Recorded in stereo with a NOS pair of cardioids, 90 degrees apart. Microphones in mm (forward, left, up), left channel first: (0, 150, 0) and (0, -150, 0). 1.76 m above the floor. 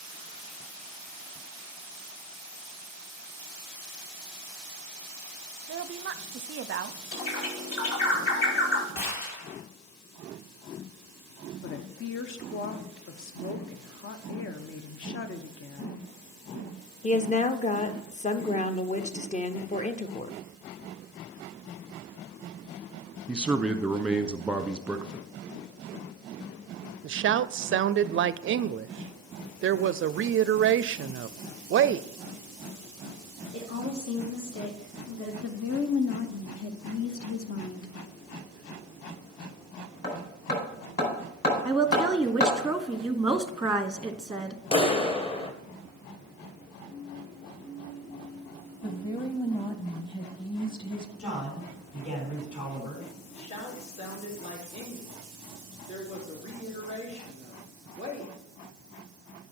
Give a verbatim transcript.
There'll be much to see about. But a fierce waft of smoke and hot air made him shut it again. He has now got some ground on which to stand for intercourse. He surveyed the remains of Bobby's breakfast. The shouts sounded like English. There was a reiteration of, wait! It all seemed a mistake, that the very monotony had eased his mind. I will tell you which trophy you most prize, it said. The very monotony had eased his... John, began Ruth Tolliver. Shouts sounded like English. There was a reiteration of, wait!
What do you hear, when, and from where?
5.7 s a woman speaking: 45° right, 0.7 m
7.1 s a bird: 50° left, 2.5 m
8.9 s a gunshot: 45° left, 3 m
11.6 s a woman speaking: 45° left, 1.0 m
17.0 s a woman speaking: 25° left, 0.8 m
23.3 s a man speaking: 5° right, 1.0 m
27.0 s a woman speaking: 45° right, 0.5 m
33.5 s a woman speaking: 55° left, 2.0 m
35.4 s a woman speaking: 50° left, 1.1 m
40.0 s hammering: 35° left, 4.5 m
41.6 s a woman speaking: straight ahead, 1.1 m
44.7 s a clap: 20° left, 1.3 m
48.8 s a woman speaking: 15° left, 1.4 m
51.2 s a man speaking: 50° left, 5.5 m
53.3 s a woman speaking: 70° left, 3.5 m